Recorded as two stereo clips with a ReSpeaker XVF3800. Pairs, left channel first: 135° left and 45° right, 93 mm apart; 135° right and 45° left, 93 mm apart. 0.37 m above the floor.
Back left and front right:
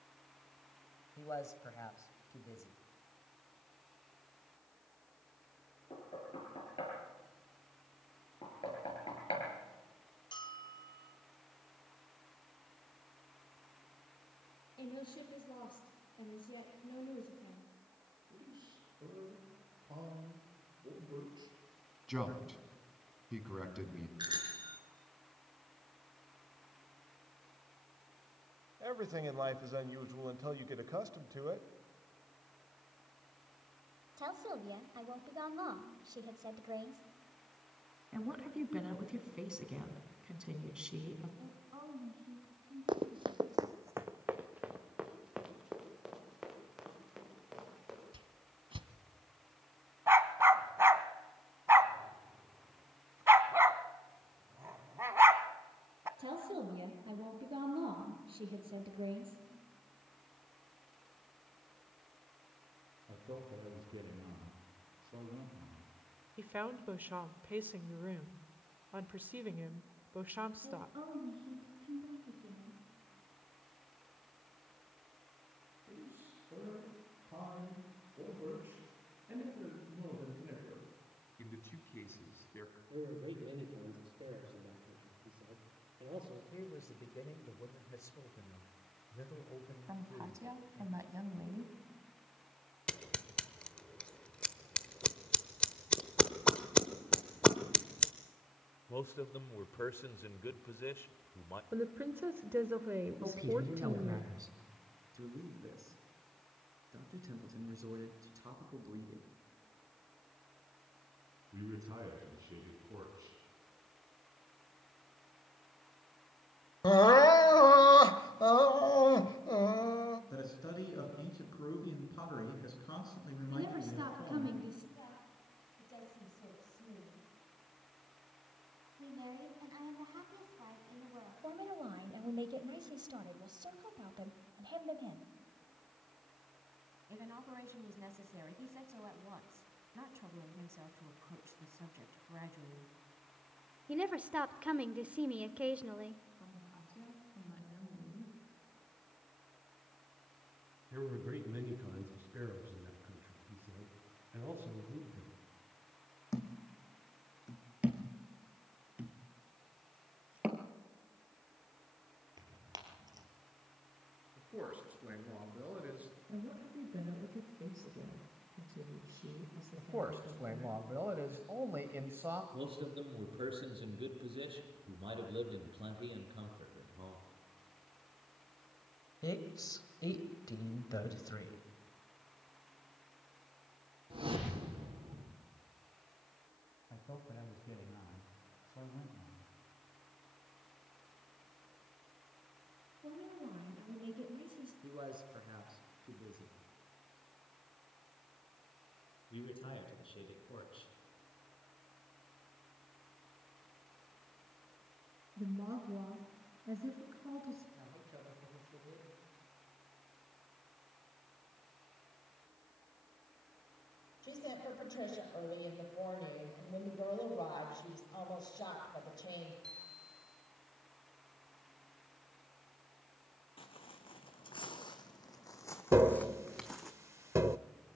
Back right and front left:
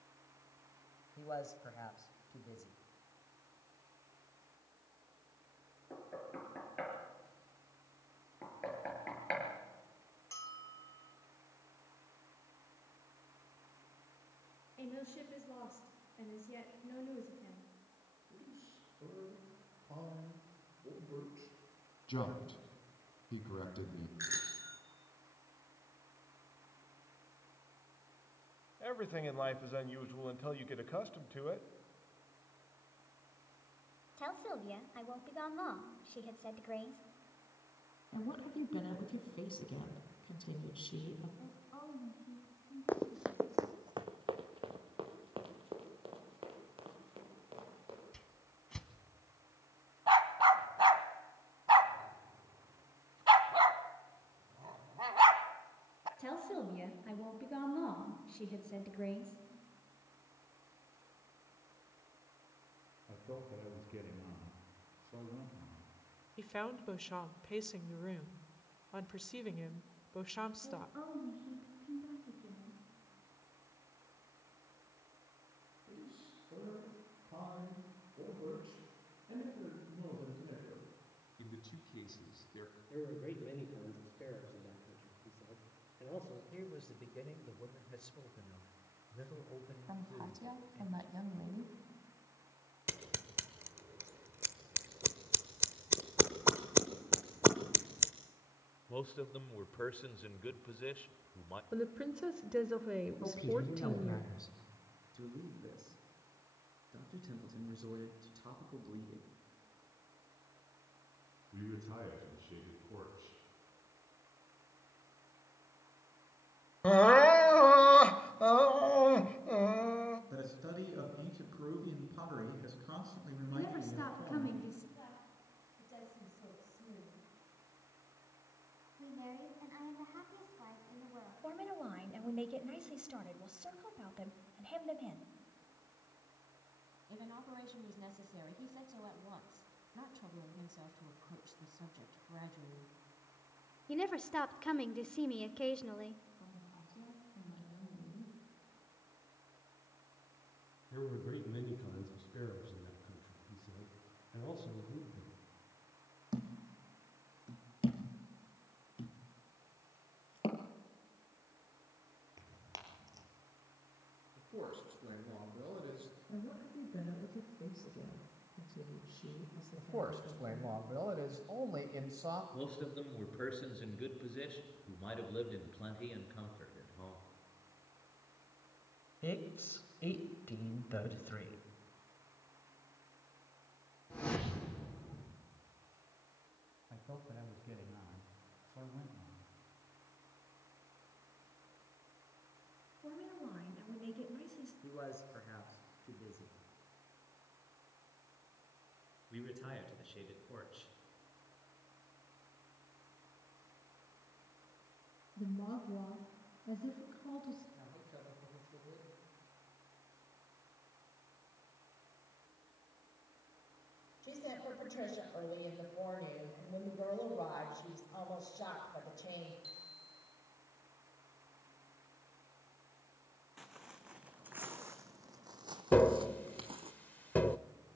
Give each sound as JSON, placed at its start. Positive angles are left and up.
{"t": 1.2, "sound": "a man speaking", "azimuth_deg": -175, "distance_m": 1.7}
{"t": 5.9, "sound": "knocking", "azimuth_deg": 145, "distance_m": 6.5}
{"t": 10.3, "sound": "a bell", "azimuth_deg": 170, "distance_m": 1.3}
{"t": 14.8, "sound": "a woman speaking", "azimuth_deg": 165, "distance_m": 5.5}
{"t": 18.3, "sound": "a man speaking", "azimuth_deg": -10, "distance_m": 6.0}
{"t": 22.1, "sound": "a man speaking", "azimuth_deg": -130, "distance_m": 3.0}
{"t": 24.2, "sound": "a bicycle bell", "azimuth_deg": -10, "distance_m": 3.5}
{"t": 28.8, "sound": "a man speaking", "azimuth_deg": -70, "distance_m": 1.2}
{"t": 34.2, "sound": "a woman speaking", "azimuth_deg": -65, "distance_m": 1.5}
{"t": 38.1, "sound": "a woman speaking", "azimuth_deg": -125, "distance_m": 3.0}
{"t": 41.4, "sound": "a woman speaking", "azimuth_deg": -80, "distance_m": 4.0}
{"t": 42.9, "sound": "running footsteps", "azimuth_deg": -70, "distance_m": 0.8}
{"t": 48.1, "sound": "a whoosh", "azimuth_deg": -50, "distance_m": 1.4}
{"t": 50.1, "sound": "a dog barking", "azimuth_deg": 15, "distance_m": 0.9}
{"t": 56.2, "sound": "a woman speaking", "azimuth_deg": -55, "distance_m": 5.5}
{"t": 63.1, "sound": "a man speaking", "azimuth_deg": -15, "distance_m": 6.0}
{"t": 66.4, "sound": "a woman speaking", "azimuth_deg": -55, "distance_m": 0.8}
{"t": 70.6, "sound": "a woman speaking", "azimuth_deg": -25, "distance_m": 5.0}
{"t": 75.9, "sound": "a man speaking", "azimuth_deg": 20, "distance_m": 8.5}
{"t": 81.4, "sound": "a man speaking", "azimuth_deg": -165, "distance_m": 2.5}
{"t": 82.9, "sound": "a man speaking", "azimuth_deg": -60, "distance_m": 7.5}
{"t": 86.5, "sound": "a man speaking", "azimuth_deg": 150, "distance_m": 1.7}
{"t": 89.9, "sound": "a woman speaking", "azimuth_deg": 5, "distance_m": 2.5}
{"t": 92.9, "sound": "scissors", "azimuth_deg": 65, "distance_m": 0.8}
{"t": 98.9, "sound": "a man speaking", "azimuth_deg": 165, "distance_m": 0.9}
{"t": 101.7, "sound": "a woman speaking", "azimuth_deg": -25, "distance_m": 1.0}
{"t": 103.2, "sound": "a man speaking", "azimuth_deg": -90, "distance_m": 3.5}
{"t": 105.1, "sound": "a man speaking", "azimuth_deg": 5, "distance_m": 4.0}
{"t": 111.5, "sound": "a man speaking", "azimuth_deg": 0, "distance_m": 3.5}
{"t": 116.8, "sound": "crying", "azimuth_deg": 155, "distance_m": 0.9}
{"t": 120.3, "sound": "a man speaking", "azimuth_deg": 95, "distance_m": 5.5}
{"t": 123.5, "sound": "a woman speaking", "azimuth_deg": -75, "distance_m": 4.5}
{"t": 124.9, "sound": "a woman speaking", "azimuth_deg": 175, "distance_m": 7.0}
{"t": 129.0, "sound": "a woman speaking", "azimuth_deg": -10, "distance_m": 3.5}
{"t": 131.4, "sound": "a woman speaking", "azimuth_deg": -35, "distance_m": 1.9}
{"t": 137.1, "sound": "a woman speaking", "azimuth_deg": 10, "distance_m": 2.5}
{"t": 143.9, "sound": "a woman speaking", "azimuth_deg": -75, "distance_m": 0.8}
{"t": 146.4, "sound": "a woman speaking", "azimuth_deg": -155, "distance_m": 4.5}
{"t": 150.9, "sound": "a man speaking", "azimuth_deg": -105, "distance_m": 3.0}
{"t": 156.3, "sound": "a thud", "azimuth_deg": 80, "distance_m": 2.5}
{"t": 157.8, "sound": "a thud", "azimuth_deg": -120, "distance_m": 2.0}
{"t": 162.4, "sound": "tearing paper", "azimuth_deg": 0, "distance_m": 2.5}
{"t": 164.4, "sound": "a man speaking", "azimuth_deg": 30, "distance_m": 4.5}
{"t": 166.3, "sound": "a woman speaking", "azimuth_deg": -90, "distance_m": 4.0}
{"t": 169.8, "sound": "a man speaking", "azimuth_deg": 10, "distance_m": 1.4}
{"t": 172.5, "sound": "a man speaking", "azimuth_deg": -55, "distance_m": 4.5}
{"t": 179.2, "sound": "a woman speaking", "azimuth_deg": 165, "distance_m": 2.0}
{"t": 184.1, "sound": "a whoosh", "azimuth_deg": -60, "distance_m": 6.5}
{"t": 186.9, "sound": "a man speaking", "azimuth_deg": 100, "distance_m": 2.5}
{"t": 193.0, "sound": "a woman speaking", "azimuth_deg": -50, "distance_m": 5.0}
{"t": 194.8, "sound": "a man speaking", "azimuth_deg": -70, "distance_m": 3.5}
{"t": 199.3, "sound": "a man speaking", "azimuth_deg": 130, "distance_m": 4.5}
{"t": 205.4, "sound": "a woman speaking", "azimuth_deg": -100, "distance_m": 4.0}
{"t": 207.7, "sound": "a man speaking", "azimuth_deg": 0, "distance_m": 8.0}
{"t": 214.2, "sound": "a woman speaking", "azimuth_deg": 175, "distance_m": 7.0}
{"t": 219.6, "sound": "a bicycle bell", "azimuth_deg": 55, "distance_m": 9.0}
{"t": 223.6, "sound": "footsteps", "azimuth_deg": 135, "distance_m": 1.7}
{"t": 225.9, "sound": "tapping", "azimuth_deg": -75, "distance_m": 0.5}